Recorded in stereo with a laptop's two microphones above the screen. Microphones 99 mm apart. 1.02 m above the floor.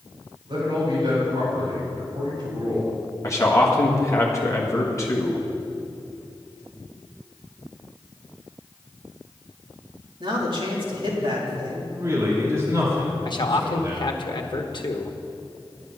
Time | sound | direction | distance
0.5 | a man speaking | 50° right (ahead or behind) | 4.5 m
3.2 | a man speaking | 30° left (ahead or behind) | 1.5 m
10.2 | a man speaking | 60° right (ahead or behind) | 2 m
11.9 | a man speaking | 30° right (ahead or behind) | 1.9 m
13.2 | a man speaking | 50° left (ahead or behind) | 1.2 m